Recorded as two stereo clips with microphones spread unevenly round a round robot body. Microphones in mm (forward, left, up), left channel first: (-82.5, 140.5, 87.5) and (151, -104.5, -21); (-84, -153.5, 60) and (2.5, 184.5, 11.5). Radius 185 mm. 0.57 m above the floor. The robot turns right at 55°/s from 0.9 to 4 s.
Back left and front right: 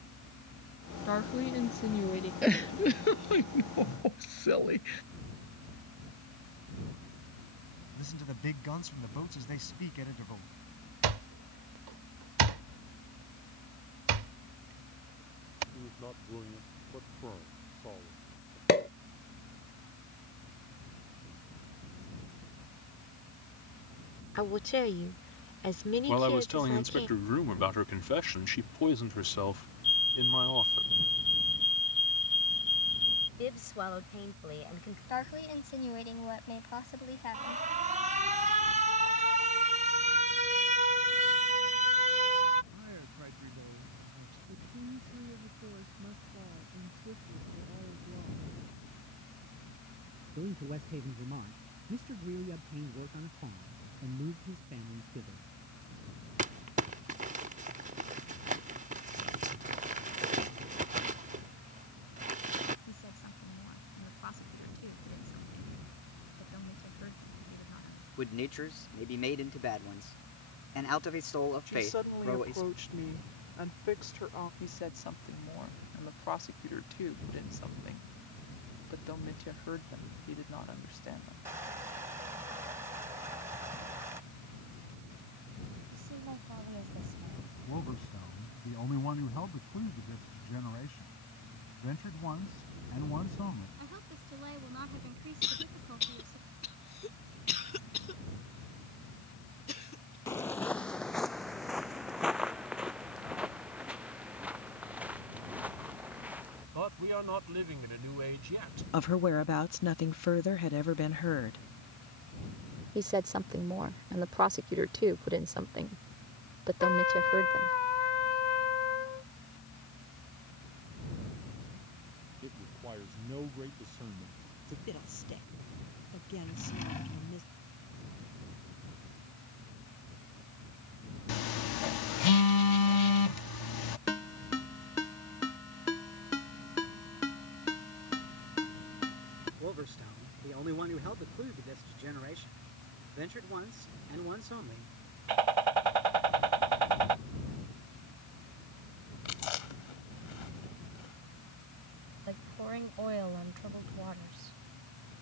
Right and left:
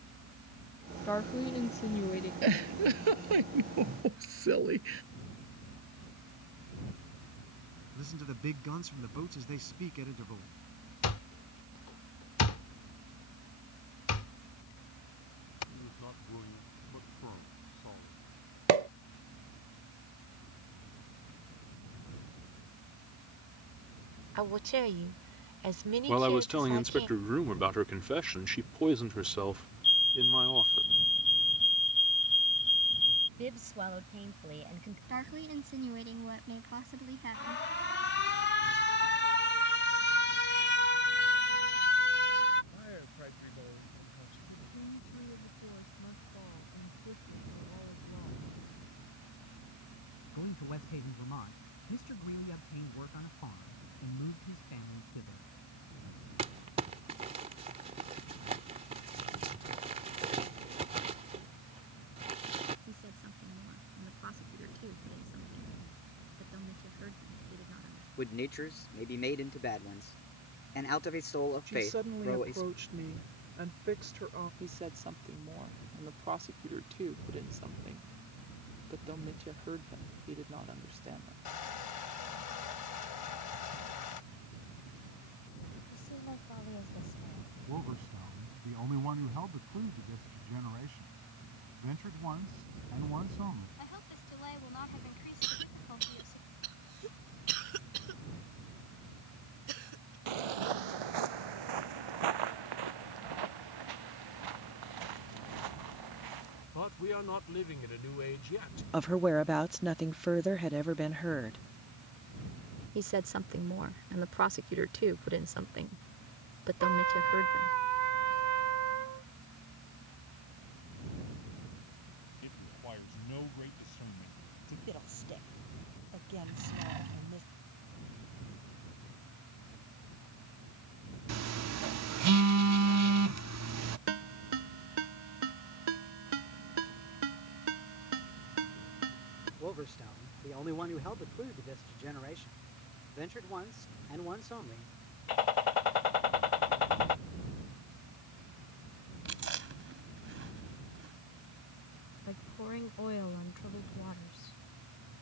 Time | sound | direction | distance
1.1 | a woman speaking | 160° left | ?
2.4 | a giggle | 40° left | ?
8.0 | a man speaking | 120° left | ?
11.0 | an alarm clock | 50° right | ?
15.7 | a man speaking | 145° right | ?
18.7 | a pop | 70° left | ?
24.4 | a woman speaking | 70° left | ?
26.1 | a man speaking | 155° left | ?
29.8 | a fire alarm | 155° right | ?
33.4 | a woman speaking | 145° left | ?
35.1 | a woman speaking | 135° left | ?
37.3 | an alarm | 55° right | ?
42.7 | a man speaking | 95° right | ?
44.5 | a woman speaking | 105° right | ?
50.4 | a man speaking | 115° right | ?
56.4 | crumpling | 10° left | ?
62.9 | a woman speaking | 130° left | ?
68.2 | a man speaking | 170° right | ?
71.7 | a woman speaking | 135° left | ?
74.6 | a woman speaking | 135° left | ?
81.5 | crushing | 125° right | ?
85.9 | a woman speaking | 75° right | ?
87.7 | a man speaking | 90° left | ?
93.8 | a woman speaking | 105° right | ?
95.4 | a cough | 70° left | ?
100.3 | footsteps | 60° left | ?
106.7 | a man speaking | 60° right | ?
108.9 | a woman speaking | 145° left | ?
113.0 | a woman speaking | 25° left | ?
116.8 | a trumpet | 115° left | ?
122.4 | a man speaking | 125° right | ?
124.9 | a woman speaking | 85° left | ?
126.4 | a drawer | 65° left | ?
131.3 | a phone buzzing | 105° left | ?
134.1 | a ringtone | 50° left | ?
139.6 | a man speaking | 10° right | ?
145.3 | a gunshot | 70° right | ?
149.2 | chewing | 130° left | ?
152.3 | a woman speaking | 55° right | ?